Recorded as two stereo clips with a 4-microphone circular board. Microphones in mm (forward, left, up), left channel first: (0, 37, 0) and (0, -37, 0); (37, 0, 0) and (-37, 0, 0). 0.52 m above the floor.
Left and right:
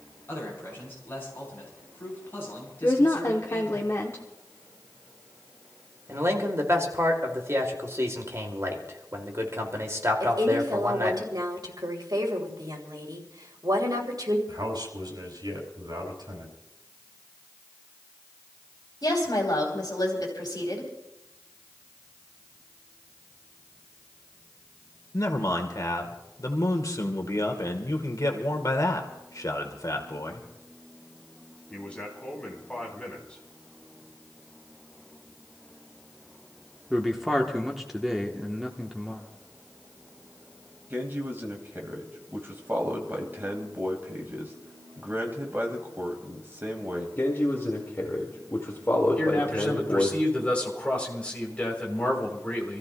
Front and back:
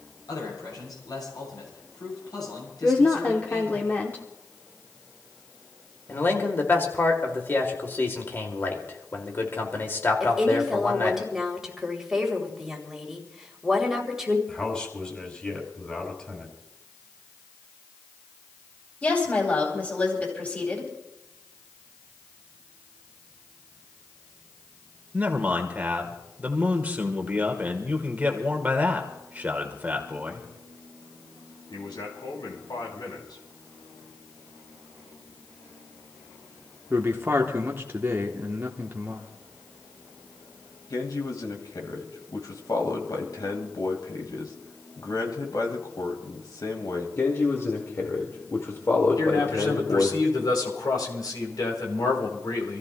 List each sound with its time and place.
0.3 s a man speaking: 30° left, 7 m
2.8 s a woman speaking: 60° left, 1.1 m
6.1 s a man speaking: 50° right, 2 m
10.2 s a woman speaking: 95° right, 3 m
14.5 s a man speaking: 75° right, 5.5 m
19.0 s a woman speaking: 70° left, 3.5 m
25.1 s a man speaking: 115° left, 1.6 m
31.7 s a man speaking: 15° left, 3.5 m
36.9 s a man speaking: 175° right, 1.2 m
40.9 s a man speaking: 30° right, 2.5 m
47.2 s a man speaking: 45° left, 1.9 m
49.2 s a man speaking: 20° left, 3 m